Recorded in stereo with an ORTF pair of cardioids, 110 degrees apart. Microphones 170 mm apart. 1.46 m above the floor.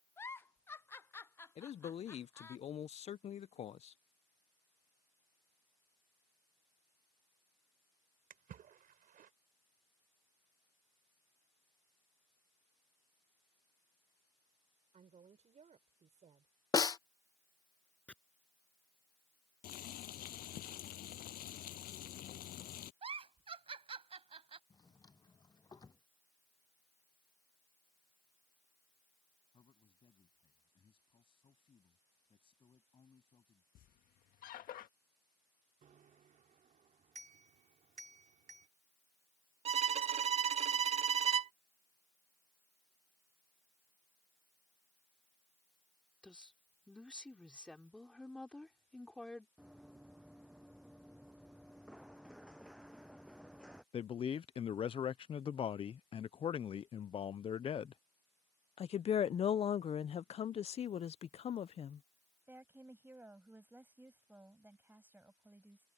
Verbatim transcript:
It is believed to be almost certainly the cause. I'm going to Europe, he said. Herbert was deadly pale, and his pulse so feeble that Spilett only felt it. Does Lucy resemble her mother? Inquired. They believed in the resurrection of the body and accordingly embalmed their dead. I could bear it no longer and have come to see what has become of him. There came a hero who is less useful than Castor or Polydeus.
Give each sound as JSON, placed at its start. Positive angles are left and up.
{"t": 0.2, "sound": "a giggle", "azimuth_deg": 15}
{"t": 1.6, "sound": "a man speaking", "azimuth_deg": 40}
{"t": 8.3, "sound": "a splash", "azimuth_deg": -60}
{"t": 14.9, "sound": "a woman speaking", "azimuth_deg": -40}
{"t": 16.7, "sound": "a snare drum", "azimuth_deg": 20}
{"t": 18.1, "sound": "chopping", "azimuth_deg": 10}
{"t": 19.6, "sound": "boiling", "azimuth_deg": 60}
{"t": 23.0, "sound": "a giggle", "azimuth_deg": -35}
{"t": 24.7, "sound": "a drawer", "azimuth_deg": 25}
{"t": 29.5, "sound": "a man speaking", "azimuth_deg": 30}
{"t": 33.8, "sound": "a squeak", "azimuth_deg": 65}
{"t": 35.8, "sound": "a bicycle bell", "azimuth_deg": -50}
{"t": 39.6, "sound": "a violin", "azimuth_deg": -40}
{"t": 46.2, "sound": "a woman speaking", "azimuth_deg": 5}
{"t": 49.6, "sound": "running footsteps", "azimuth_deg": -5}
{"t": 53.9, "sound": "a man speaking", "azimuth_deg": 35}
{"t": 58.8, "sound": "a woman speaking", "azimuth_deg": 35}
{"t": 62.5, "sound": "a woman speaking", "azimuth_deg": -10}